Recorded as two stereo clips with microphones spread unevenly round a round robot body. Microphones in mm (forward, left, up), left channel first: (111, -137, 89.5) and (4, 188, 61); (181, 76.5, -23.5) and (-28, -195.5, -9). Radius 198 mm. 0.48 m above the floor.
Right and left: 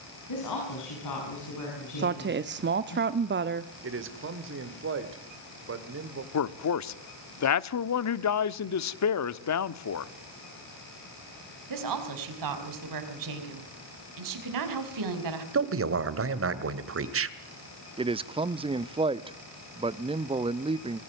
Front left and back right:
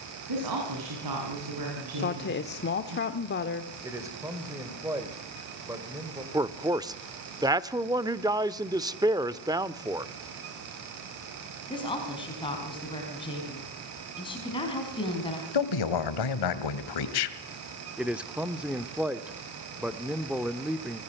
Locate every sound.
0.3 s a woman speaking: 110° right, 6 m
2.0 s a woman speaking: 85° left, 0.9 m
3.8 s a man speaking: 150° left, 2.5 m
6.3 s a man speaking: 50° right, 1.0 m
11.7 s a woman speaking: 130° left, 4.5 m
15.5 s a man speaking: 60° left, 2 m
18.0 s a man speaking: 145° left, 0.8 m